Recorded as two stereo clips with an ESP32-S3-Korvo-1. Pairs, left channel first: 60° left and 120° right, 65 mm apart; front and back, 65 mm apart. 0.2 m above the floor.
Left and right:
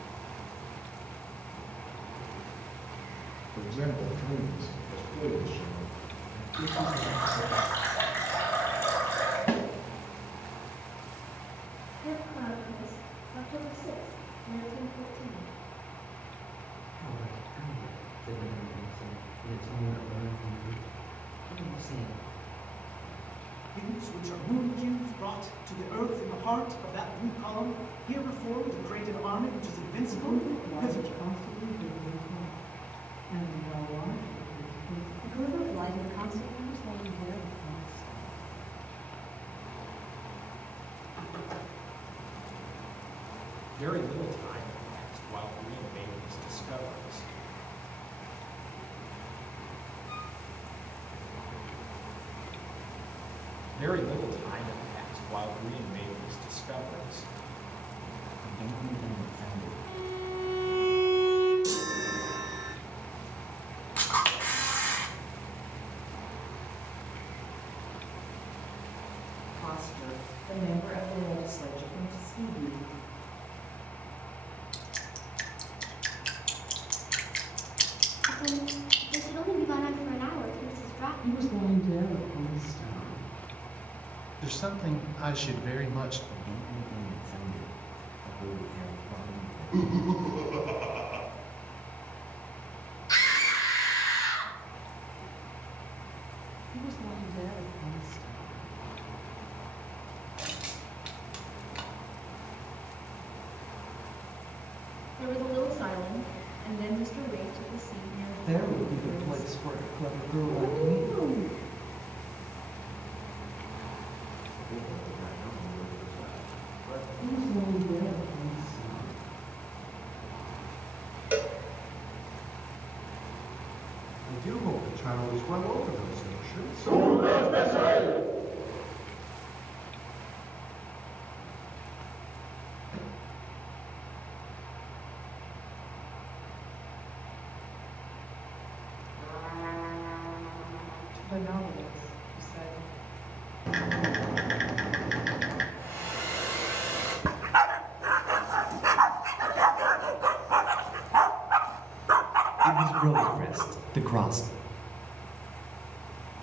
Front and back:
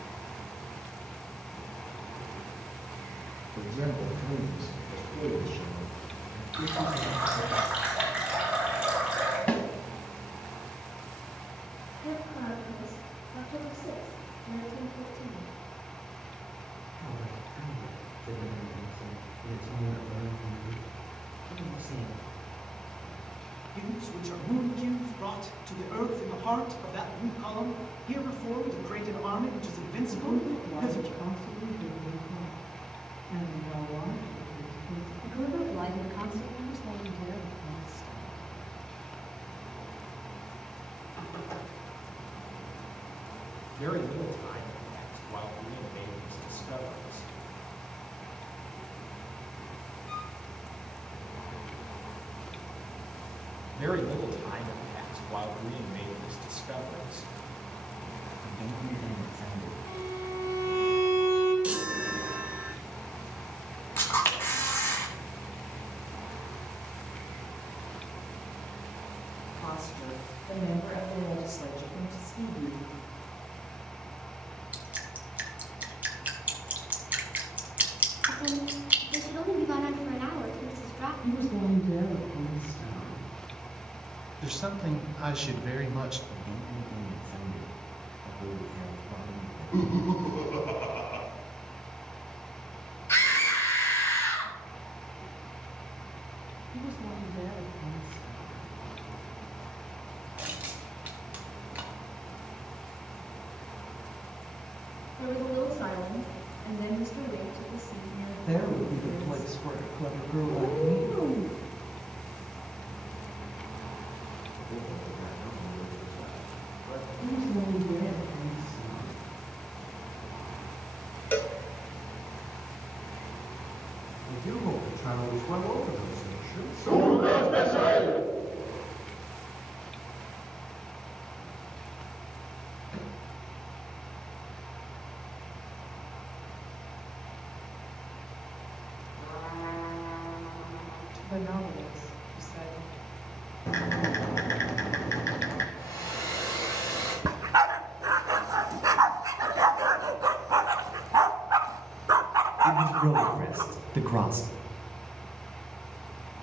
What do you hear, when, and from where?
3.5 s a man speaking: 155° left, 1.9 m; by 7.5 s 45° left, 3.5 m
6.5 s a running tap: 105° left, 4.5 m
9.5 s a snare drum: 50° left, 1.3 m
12.0 s a woman speaking: 15° left, 4.5 m
17.0 s a man speaking: 120° left, 3.5 m
23.8 s a man speaking: 80° left, 2 m
30.1 s a woman speaking: 65° left, 1.9 m
35.2 s a woman speaking: 110° right, 3 m
36.6 s a woman speaking: 100° left, 1.0 m
41.2 s knocking: 45° left, 4 m
43.8 s a man speaking: 50° right, 2 m
50.1 s a violin: 75° left, 2.5 m
53.8 s a man speaking: 140° right, 1.2 m
58.4 s a man speaking: 110° right, 1.2 m
59.9 s a violin: 15° left, 4 m
61.6 s a chime: 110° right, 0.9 m
64.0 s a camera shutter: 15° left, 1.9 m
69.6 s a woman speaking: 15° left, 2.5 m
74.7 s dripping: 130° left, 1.2 m
78.3 s a woman speaking: 100° left, 1.9 m
81.2 s a woman speaking: 55° left, 3 m
84.4 s a man speaking: 115° left, 1.0 m
86.3 s a man speaking: 175° right, 1.3 m
89.7 s laughter: 40° right, 2.5 m
93.1 s a scream: 45° left, 4.5 m
96.7 s a woman speaking: 165° left, 1.5 m
100.4 s crushing: 175° right, 1.6 m
105.2 s a woman speaking: 50° right, 5 m
108.5 s a woman speaking: 50° right, 1.2 m
110.5 s a cat meowing: 60° right, 2 m
114.6 s a man speaking: 20° left, 4 m
117.2 s a woman speaking: 65° left, 2.5 m
121.3 s a cowbell: 60° right, 0.7 m
124.3 s a man speaking: 20° right, 3.5 m
126.9 s a shout: 65° right, 2 m
132.9 s a snare drum: 75° right, 4 m
139.2 s a trumpet: 25° right, 3 m
141.1 s a woman speaking: 115° right, 1.6 m
143.7 s typing on a keyboard: 40° right, 1.3 m
145.8 s a hair dryer: 15° left, 2.5 m
147.2 s a dog barking: 155° right, 0.5 m
152.6 s a man speaking: 175° left, 1.3 m